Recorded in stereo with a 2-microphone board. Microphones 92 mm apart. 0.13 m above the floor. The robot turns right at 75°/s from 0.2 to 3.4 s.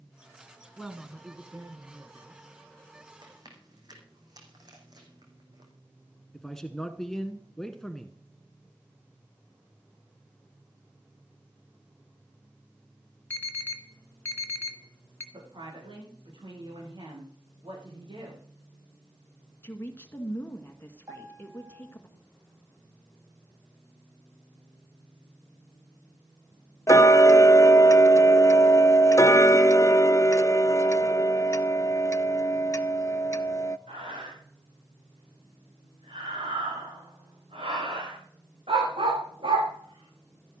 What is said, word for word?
Well, Mama, it was born in your bed. If I should not be in, wait for me. But privately, between you and him, what did he do? To reach the moon at this rate, it would take a...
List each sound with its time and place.
0.8 s a woman speaking: 5° left (ahead or behind), 1.5 m; by 2.4 s 20° right (ahead or behind), 1.5 m
3.2 s chewing: 60° right (ahead or behind), 3.5 m; by 5.7 s 50° right (ahead or behind), 3.5 m
6.3 s a man speaking: 5° left (ahead or behind), 1.2 m
13.3 s an alarm: 20° left (ahead or behind), 1.9 m
15.3 s a woman speaking: 65° right (ahead or behind), 9 m
19.6 s a woman speaking: 25° left (ahead or behind), 1.3 m
21.1 s a piano: 40° right (ahead or behind), 4.5 m
26.9 s ticking: 35° left (ahead or behind), 0.6 m
33.9 s breathing: 85° right, 6.5 m
38.7 s a dog barking: 80° right, 5 m